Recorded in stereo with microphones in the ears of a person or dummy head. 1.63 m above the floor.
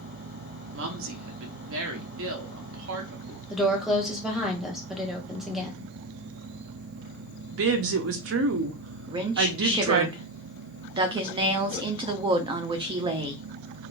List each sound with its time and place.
0.7 s a woman speaking: 70° right (ahead or behind), 0.8 m
3.5 s a woman speaking: centre (ahead or behind), 1.2 m
7.5 s a woman speaking: 65° right (ahead or behind), 0.7 m
9.1 s a woman speaking: 30° right (ahead or behind), 0.5 m